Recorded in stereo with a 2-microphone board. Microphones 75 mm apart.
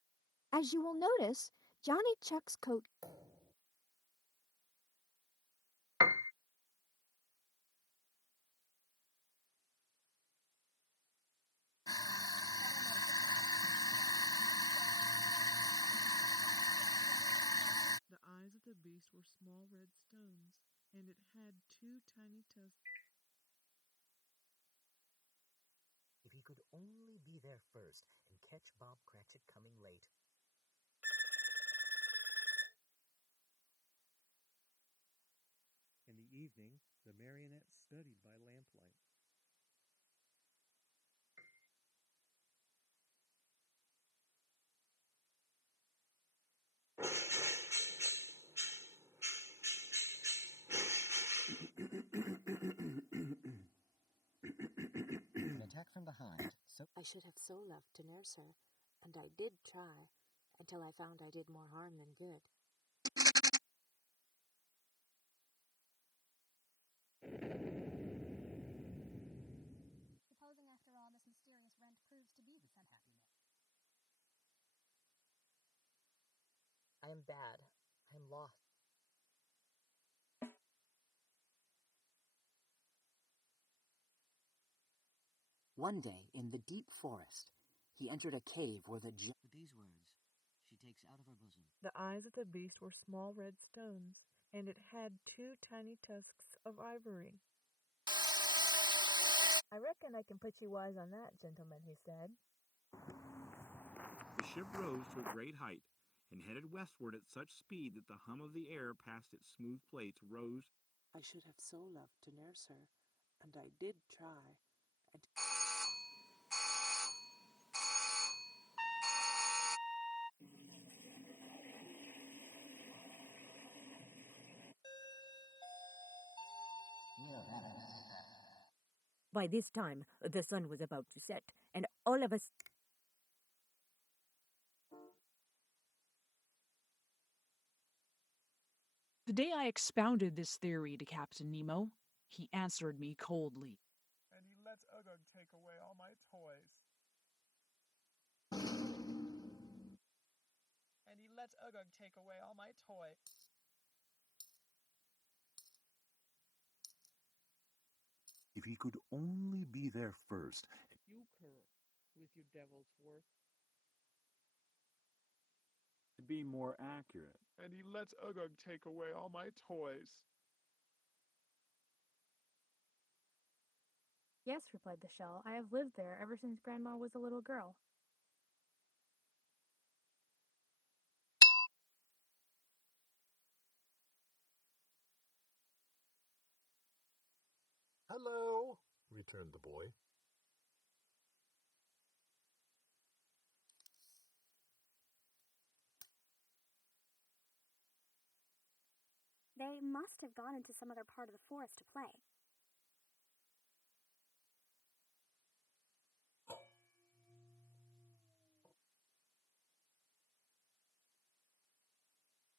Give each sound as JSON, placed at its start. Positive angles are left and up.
{"t": 0.5, "sound": "a woman speaking", "side_deg": 55}
{"t": 3.0, "sound": "a pop", "side_deg": -60}
{"t": 6.0, "sound": "a piano", "side_deg": -55}
{"t": 11.9, "sound": "crushing", "side_deg": 70}
{"t": 18.1, "sound": "a woman speaking", "side_deg": -10}
{"t": 22.9, "sound": "a microwave", "side_deg": -35}
{"t": 26.2, "sound": "a man speaking", "side_deg": -50}
{"t": 31.0, "sound": "a violin", "side_deg": -20}
{"t": 36.1, "sound": "a man speaking", "side_deg": -35}
{"t": 41.4, "sound": "a piano", "side_deg": -40}
{"t": 47.0, "sound": "a bird", "side_deg": -35}
{"t": 51.5, "sound": "a cough", "side_deg": -45}
{"t": 55.5, "sound": "a man speaking", "side_deg": 75}
{"t": 57.0, "sound": "a woman speaking", "side_deg": -75}
{"t": 63.0, "sound": "a rattle", "side_deg": -60}
{"t": 67.2, "sound": "an explosion", "side_deg": 5}
{"t": 70.3, "sound": "a woman speaking", "side_deg": -65}
{"t": 77.0, "sound": "a man speaking", "side_deg": 65}
{"t": 80.4, "sound": "a snare drum", "side_deg": 30}
{"t": 85.8, "sound": "a man speaking", "side_deg": -75}
{"t": 89.4, "sound": "a man speaking", "side_deg": 5}
{"t": 91.8, "sound": "a woman speaking", "side_deg": -25}
{"t": 98.1, "sound": "hammering", "side_deg": -70}
{"t": 99.7, "sound": "a woman speaking", "side_deg": 50}
{"t": 102.9, "sound": "footsteps", "side_deg": 45}
{"t": 104.4, "sound": "a man speaking", "side_deg": -5}
{"t": 111.1, "sound": "a woman speaking", "side_deg": -65}
{"t": 115.4, "sound": "a doorbell", "side_deg": 0}
{"t": 118.8, "sound": "a trumpet", "side_deg": 0}
{"t": 120.4, "sound": "a toilet flushing", "side_deg": 25}
{"t": 124.8, "sound": "a doorbell", "side_deg": 70}
{"t": 129.3, "sound": "a woman speaking", "side_deg": -30}
{"t": 132.6, "sound": "a finger snap", "side_deg": -50}
{"t": 134.9, "sound": "a piano", "side_deg": 85}
{"t": 139.3, "sound": "a woman speaking", "side_deg": 5}
{"t": 144.3, "sound": "a man speaking", "side_deg": 35}
{"t": 148.5, "sound": "a rattle", "side_deg": 60}
{"t": 151.1, "sound": "a man speaking", "side_deg": 10}
{"t": 153.3, "sound": "a dropped coin", "side_deg": 65}
{"t": 158.6, "sound": "a man speaking", "side_deg": -50}
{"t": 161.1, "sound": "a woman speaking", "side_deg": -15}
{"t": 166.2, "sound": "a man speaking", "side_deg": -35}
{"t": 167.6, "sound": "a man speaking", "side_deg": 10}
{"t": 174.5, "sound": "a woman speaking", "side_deg": -40}
{"t": 181.4, "sound": "a bell", "side_deg": 55}
{"t": 188.1, "sound": "a man speaking", "side_deg": -70}
{"t": 193.7, "sound": "tape being pulled", "side_deg": 70}
{"t": 199.6, "sound": "a woman speaking", "side_deg": 30}
{"t": 206.5, "sound": "a bell", "side_deg": 30}